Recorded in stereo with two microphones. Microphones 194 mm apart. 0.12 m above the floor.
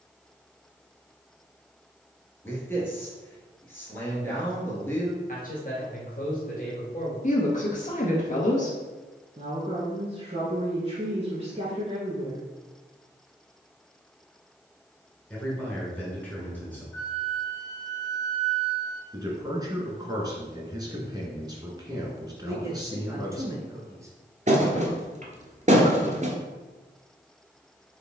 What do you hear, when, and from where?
2.4 s a man speaking: 10° left (ahead or behind), 1.9 m
5.3 s a man speaking: 45° left (ahead or behind), 2 m
7.2 s a woman speaking: 45° left (ahead or behind), 1.5 m
9.4 s a woman speaking: 30° right (ahead or behind), 1.3 m
15.3 s a man speaking: 10° left (ahead or behind), 1.9 m
16.9 s a flute: 15° left (ahead or behind), 1.0 m
19.1 s a man speaking: 20° right (ahead or behind), 1.2 m
22.4 s a man speaking: 15° right (ahead or behind), 1.5 m
24.5 s a thud: 40° right (ahead or behind), 1.0 m